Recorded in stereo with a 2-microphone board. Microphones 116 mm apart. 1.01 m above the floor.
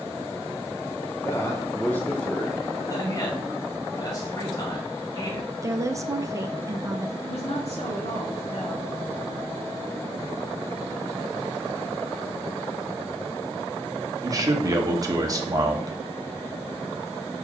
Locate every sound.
1.2 s a man speaking: 25° left (ahead or behind), 2.5 m; by 2.6 s centre (ahead or behind), 1.9 m
2.9 s a man speaking: 30° left (ahead or behind), 3 m
5.6 s a woman speaking: 30° right (ahead or behind), 0.6 m
7.2 s a woman speaking: 65° left (ahead or behind), 2.5 m
14.2 s a man speaking: 30° right (ahead or behind), 1.3 m